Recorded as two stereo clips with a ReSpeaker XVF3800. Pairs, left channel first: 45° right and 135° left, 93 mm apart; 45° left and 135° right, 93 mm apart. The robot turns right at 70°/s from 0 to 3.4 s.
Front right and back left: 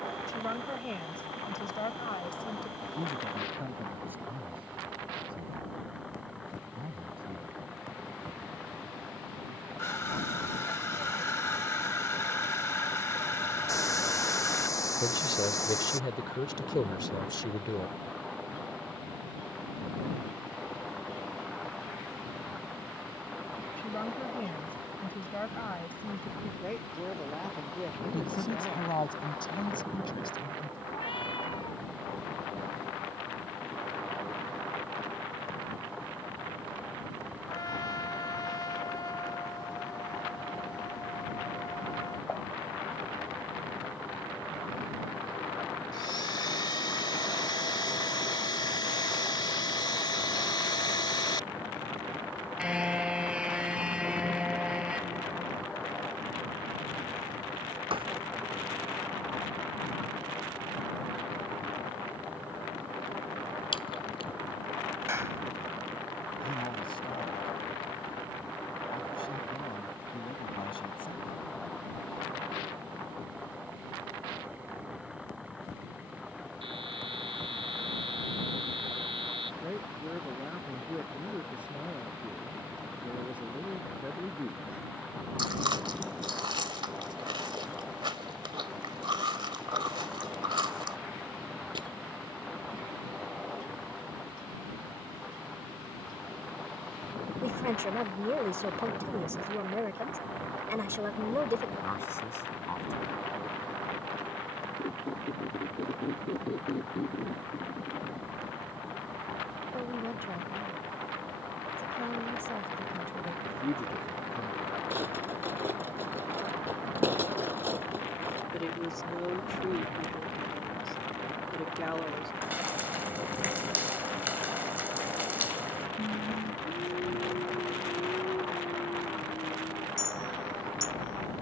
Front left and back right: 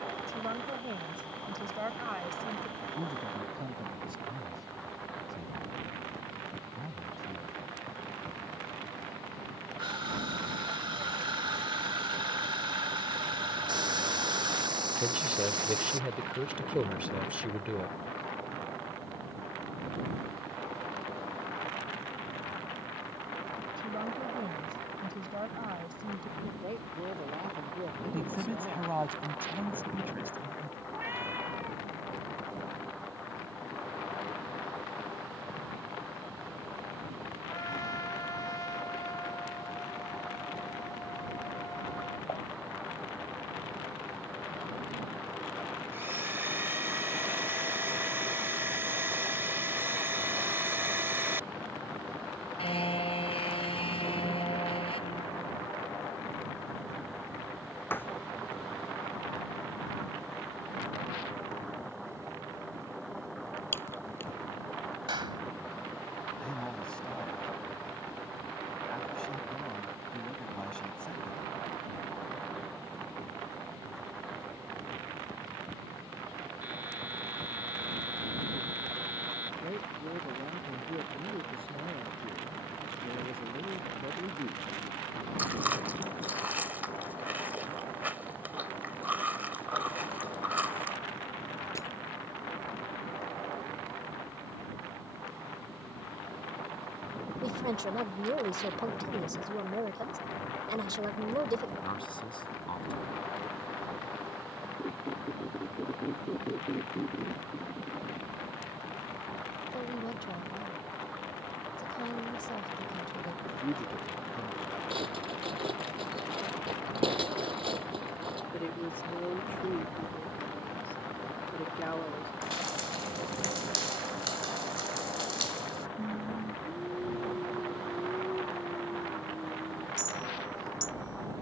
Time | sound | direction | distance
0.3 | a woman speaking | 175° left | ?
2.8 | a man speaking | 160° left | ?
4.3 | a man speaking | 135° left | ?
9.8 | crushing | 105° right | ?
13.7 | a hiss | 100° right | ?
15.0 | a man speaking | 65° right | ?
23.8 | a woman speaking | 115° right | ?
26.6 | a man speaking | 130° right | ?
28.1 | a woman speaking | 65° right | ?
30.9 | a cat meowing | 70° right | ?
37.5 | a trumpet | straight ahead | ?
42.3 | dishes clattering | 25° left | ?
45.9 | a blender | 70° right | ?
52.6 | a car horn | 55° left | ?
57.9 | a door slam | 115° left | ?
63.7 | a crack | 20° right | ?
65.1 | a clap | 165° right | ?
66.4 | a man speaking | 35° right | ?
76.6 | a buzzer | 155° left | ?
79.6 | a man speaking | 150° right | ?
85.4 | chewing | 155° left | ?
91.8 | crushing | 105° left | ?
97.4 | a woman speaking | 165° right | ?
101.8 | a man speaking | 20° left | ?
104.8 | a squeak | 35° right | ?
109.7 | a woman speaking | 75° left | ?
113.4 | a man speaking | 25° right | ?
114.9 | a drawer | 155° right | ?
118.5 | a woman speaking | 40° left | ?
122.4 | dripping | 155° right | ?
126.0 | singing | 55° right | ?
130.0 | a clink | 90° right | ?